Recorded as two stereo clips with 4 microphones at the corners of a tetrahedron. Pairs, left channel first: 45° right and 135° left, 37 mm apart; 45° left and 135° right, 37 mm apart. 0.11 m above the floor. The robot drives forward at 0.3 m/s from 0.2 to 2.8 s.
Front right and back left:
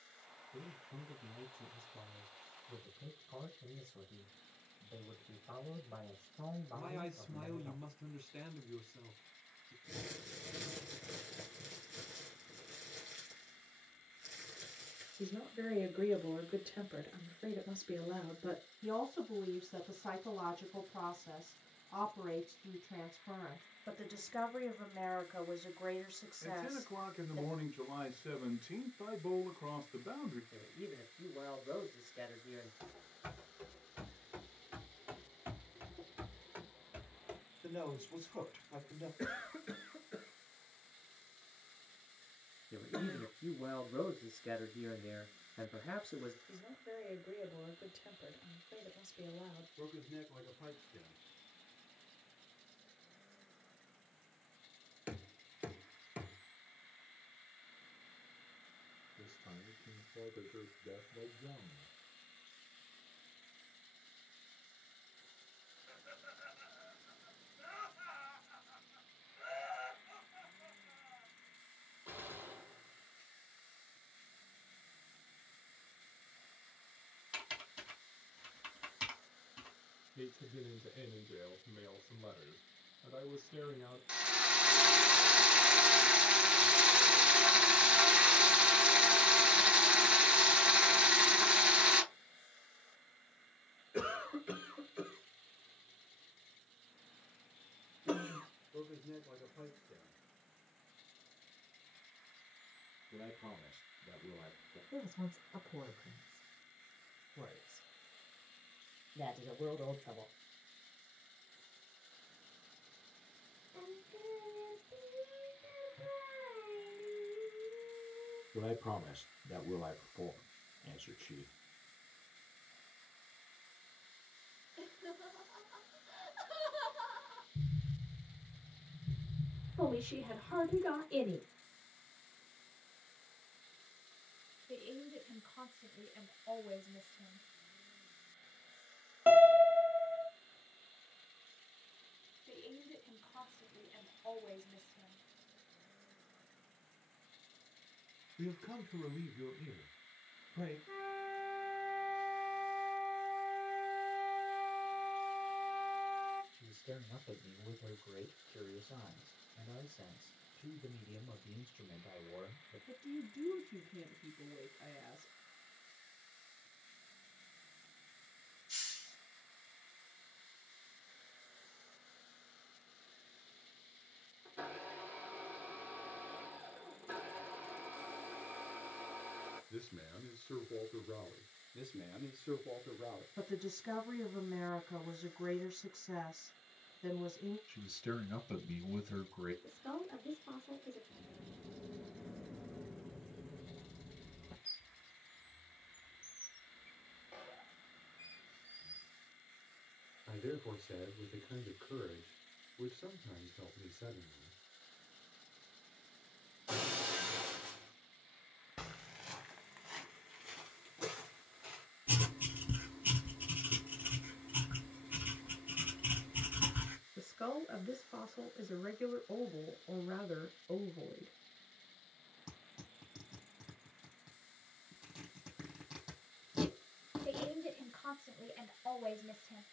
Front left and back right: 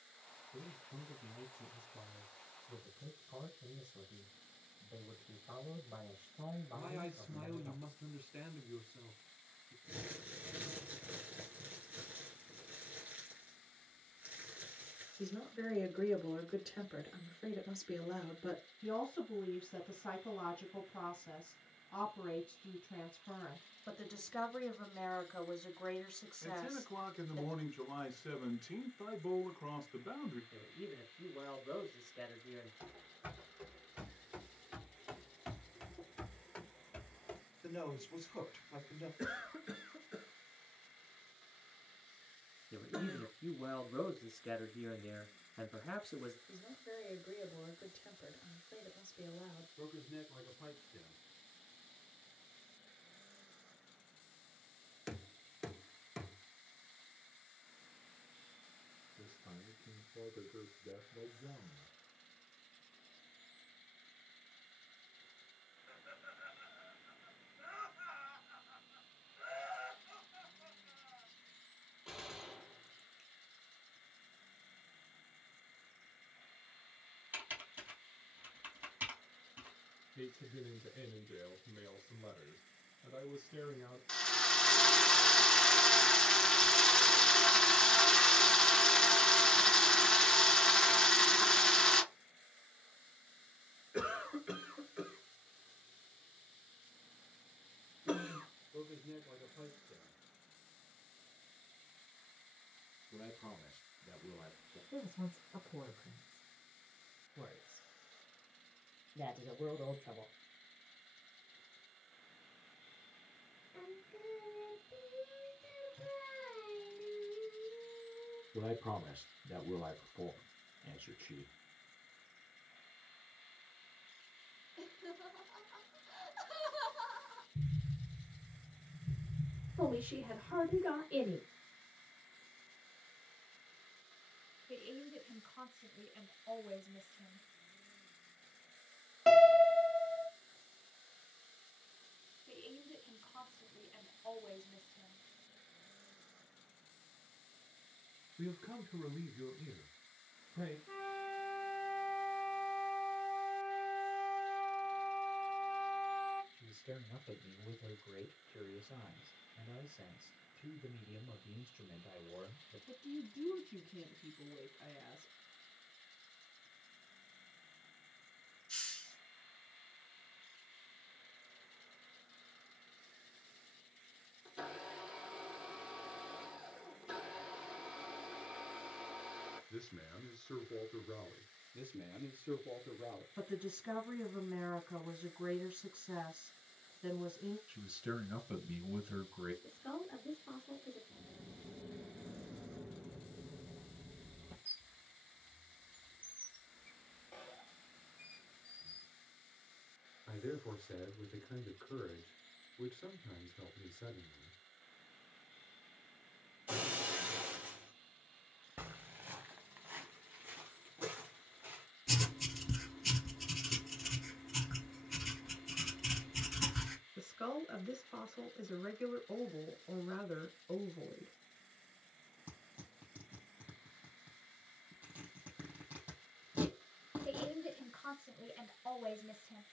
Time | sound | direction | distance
0.5 | a man speaking | straight behind | 2.5 m
6.7 | a man speaking | 160° right | 2.5 m
9.8 | crumpling | 155° right | 2.5 m
15.2 | a woman speaking | 135° left | 1.7 m
18.8 | a woman speaking | 30° left | 1.6 m
23.9 | a woman speaking | 40° left | 1.2 m
26.4 | a man speaking | 115° left | 1.1 m
30.5 | a man speaking | 70° left | 1.4 m
32.8 | running footsteps | 175° right | 2.5 m
37.6 | a man speaking | 95° left | 1.8 m
39.2 | a cough | 105° right | 1.2 m
42.7 | a man speaking | 15° right | 1.1 m
46.5 | a woman speaking | 65° left | 1.5 m
49.8 | a man speaking | 20° left | 1.3 m
55.1 | knocking | 130° left | 1.1 m
59.2 | a man speaking | 155° right | 2.5 m
65.9 | laughter | 175° right | 1.4 m
72.1 | a gunshot | 150° left | 0.7 m
77.3 | typing on a keyboard | 165° right | 2 m
80.2 | a man speaking | 175° left | 3 m
84.1 | a drill | 100° left | 0.7 m
93.9 | a cough | 170° left | 1.9 m
98.7 | a man speaking | 165° right | 3.5 m
103.1 | a man speaking | 95° left | 1.1 m
104.9 | a woman speaking | 175° right | 3 m
107.4 | a man speaking | 150° right | 2.5 m
113.7 | singing | 120° left | 0.5 m
118.5 | a man speaking | 155° right | 2.5 m
124.8 | laughter | 130° left | 1.1 m
127.5 | an explosion | straight behind | 3.5 m
129.8 | a woman speaking | straight behind | 2.5 m
134.7 | a woman speaking | 170° left | 1.5 m
139.3 | a piano | 130° left | 0.6 m
142.5 | a woman speaking | 15° left | 1.3 m
148.4 | a man speaking | 170° right | 1.8 m
150.9 | a flute | 75° left | 0.7 m
156.5 | a man speaking | 170° left | 2.5 m
162.9 | a woman speaking | 165° right | 1.6 m
168.7 | a hiss | 50° left | 1.9 m
174.4 | a blender | 160° left | 1.5 m
179.7 | a man speaking | 10° left | 1.3 m
181.7 | a man speaking | 160° right | 2.5 m
183.4 | a woman speaking | 160° right | 1.5 m
187.7 | a man speaking | 170° right | 1.3 m
189.6 | a woman speaking | 75° left | 1.5 m
191.1 | a sliding door | 150° right | 3 m
194.7 | a squeak | 70° left | 1.4 m
200.3 | a man speaking | 75° left | 1.6 m
206.7 | breaking glass | 170° right | 1.9 m
208.8 | footsteps | 140° right | 0.5 m
212.1 | writing | 135° left | 1.0 m
217.2 | a woman speaking | 175° right | 1.1 m
222.5 | tearing paper | 155° right | 3.5 m
227.2 | a woman speaking | 175° right | 1.3 m